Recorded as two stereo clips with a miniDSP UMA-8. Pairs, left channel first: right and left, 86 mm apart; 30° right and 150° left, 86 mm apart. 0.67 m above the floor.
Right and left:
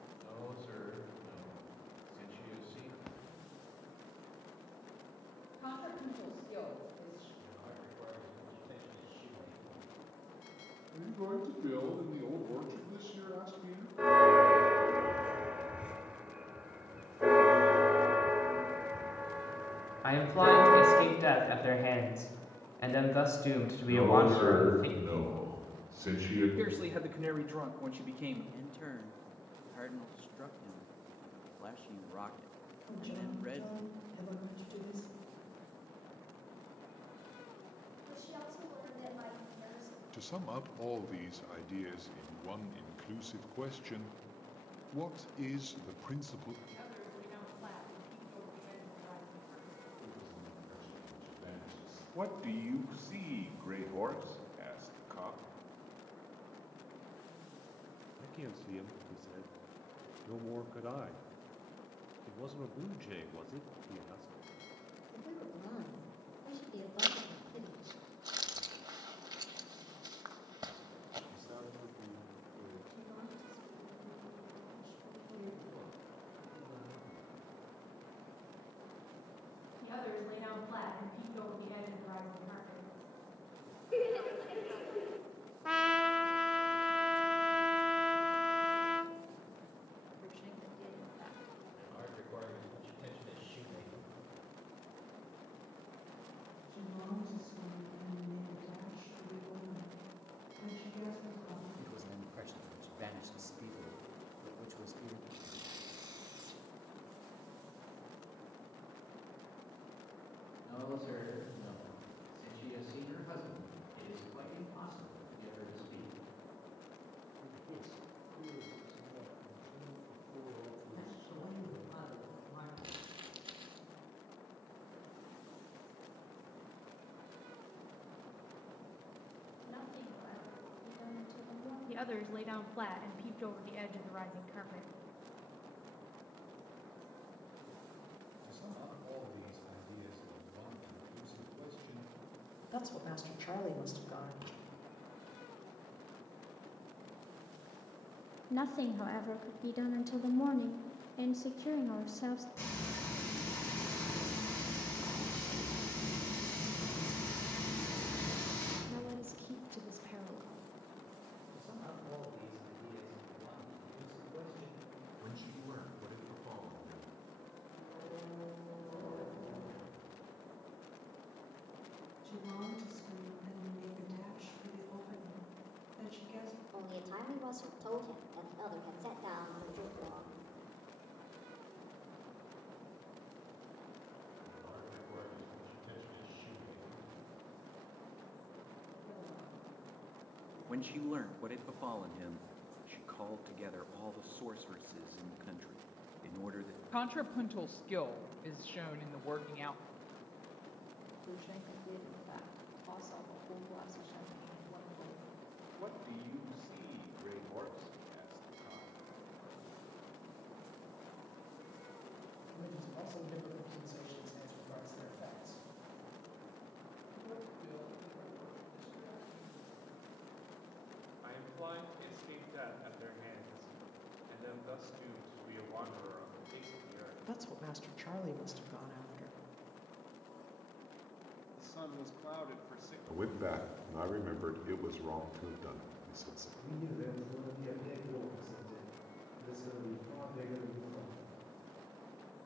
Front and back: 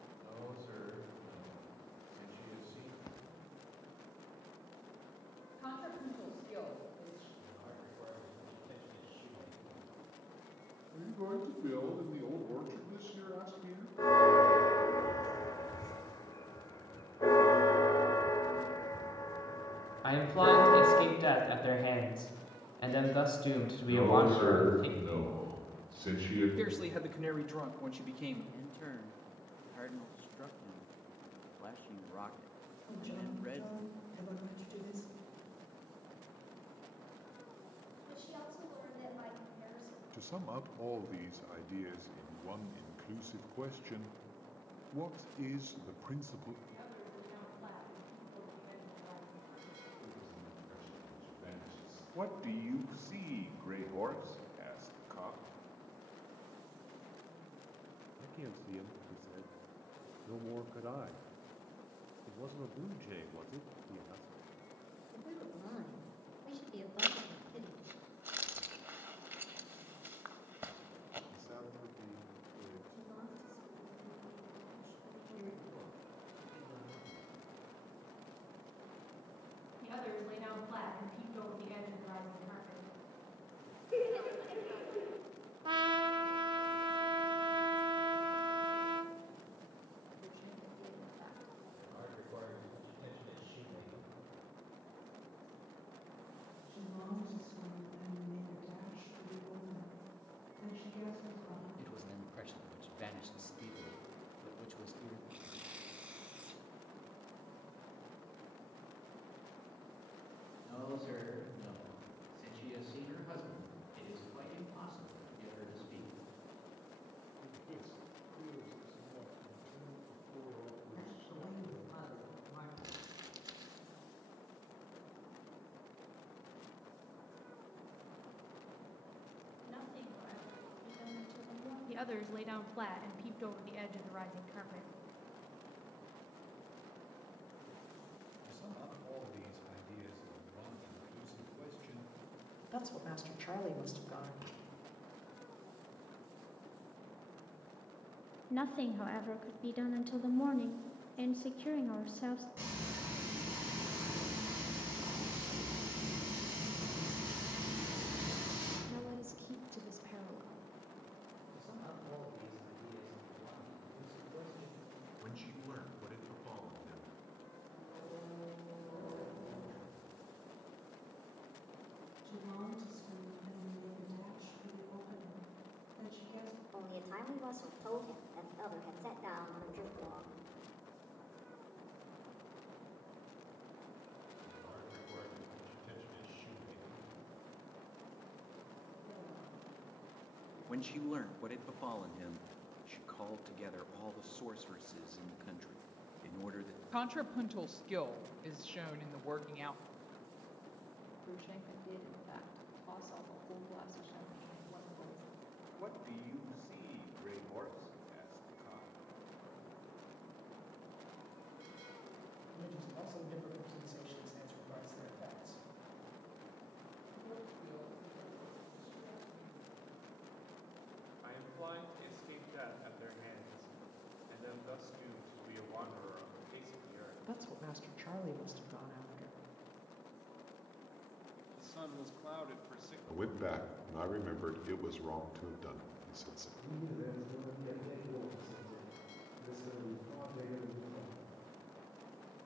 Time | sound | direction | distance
0.2 | a man speaking | 155° right | 3 m
3.1 | a splash | 5° right | 0.5 m
5.6 | a woman speaking | 95° right | 2.5 m
7.4 | a man speaking | 125° left | 3 m
10.9 | a man speaking | 110° left | 1.3 m
14.0 | a bell | 15° left | 0.7 m
20.0 | a man speaking | 50° right | 1.5 m
23.9 | a man speaking | 135° left | 3 m
26.6 | a man speaking | 75° left | 0.8 m
28.5 | a man speaking | 45° right | 0.5 m
32.9 | a man speaking | 80° right | 3 m
38.1 | a woman speaking | 140° left | 5 m
40.1 | a man speaking | 175° right | 0.5 m
46.7 | a woman speaking | 175° right | 4.5 m
50.0 | a man speaking | 110° left | 2.5 m
52.1 | a man speaking | 125° left | 1.0 m
58.2 | a man speaking | 170° left | 0.5 m
65.1 | a woman speaking | 125° right | 2 m
67.0 | a zipper | 90° left | 0.6 m
71.3 | a man speaking | 95° left | 1.3 m
72.9 | a woman speaking | 95° left | 1.5 m
75.2 | a man speaking | 80° left | 3.5 m
79.8 | a woman speaking | 125° right | 7 m
83.9 | laughter | 165° right | 1.1 m
85.7 | a trumpet | 170° left | 0.5 m
90.2 | a woman speaking | 170° right | 1.9 m
91.7 | a man speaking | 170° right | 2 m
96.7 | a woman speaking | 105° right | 7 m
101.8 | a man speaking | 45° left | 1.0 m
105.3 | tearing paper | 80° left | 0.8 m
110.6 | a man speaking | 125° right | 6 m
117.4 | a man speaking | 65° left | 1.5 m
121.0 | a man speaking | 85° right | 5 m
122.8 | crumpling | 110° left | 0.8 m
129.7 | a woman speaking | 125° right | 3.5 m
131.9 | a woman speaking | 125° right | 0.9 m
138.4 | a man speaking | 90° left | 3 m
142.7 | a woman speaking | 105° right | 1.8 m
144.4 | writing | 110° left | 1.5 m
148.5 | a woman speaking | 95° right | 0.7 m
152.6 | frying | 145° right | 5.5 m
158.9 | a woman speaking | 125° left | 1.0 m
161.5 | a man speaking | 145° left | 2.5 m
165.2 | a man speaking | 70° left | 2 m
167.7 | a squeak | 140° right | 6.5 m
172.2 | a woman speaking | straight behind | 6 m
176.7 | a woman speaking | 85° left | 1.7 m
179.6 | knocking | 85° right | 3 m
184.4 | a man speaking | 110° left | 3.5 m
189.0 | a woman speaking | 140° right | 7 m
190.7 | a man speaking | 40° left | 0.6 m
196.9 | a woman speaking | 140° right | 0.5 m
201.3 | a woman speaking | 90° right | 1.8 m
205.8 | a man speaking | 100° left | 1.6 m
212.5 | a man speaking | 130° right | 4 m
217.0 | a man speaking | 155° right | 7.5 m
221.2 | a man speaking | 115° left | 1.7 m
227.3 | a woman speaking | straight behind | 0.9 m
231.6 | a man speaking | 130° right | 1.1 m
233.1 | a man speaking | 55° left | 1.1 m
236.6 | a man speaking | 155° right | 6.5 m